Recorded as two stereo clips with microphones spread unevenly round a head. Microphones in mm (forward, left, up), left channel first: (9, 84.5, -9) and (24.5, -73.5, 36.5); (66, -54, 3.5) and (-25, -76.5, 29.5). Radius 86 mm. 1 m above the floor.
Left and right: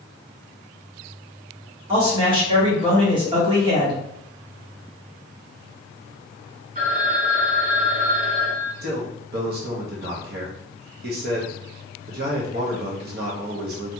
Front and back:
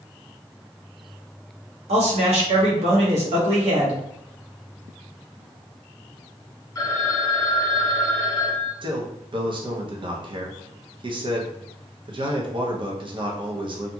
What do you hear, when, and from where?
1.9 s a man speaking: 150° right, 1.3 m
6.8 s a phone ringing: 40° right, 0.9 m
8.8 s a man speaking: 125° right, 0.8 m